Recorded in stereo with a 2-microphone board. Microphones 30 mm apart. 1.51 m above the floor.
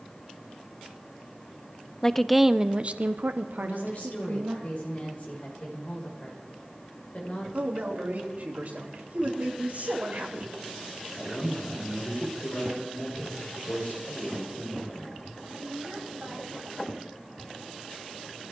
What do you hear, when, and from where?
2.0 s a woman speaking: 15° left (ahead or behind), 0.7 m; by 4.6 s 85° right, 1.6 m
3.6 s a woman speaking: 50° left (ahead or behind), 6 m
7.5 s a man speaking: 65° right (ahead or behind), 3.5 m
11.2 s a man speaking: 40° left (ahead or behind), 6.5 m
15.4 s a woman speaking: 55° right (ahead or behind), 7.5 m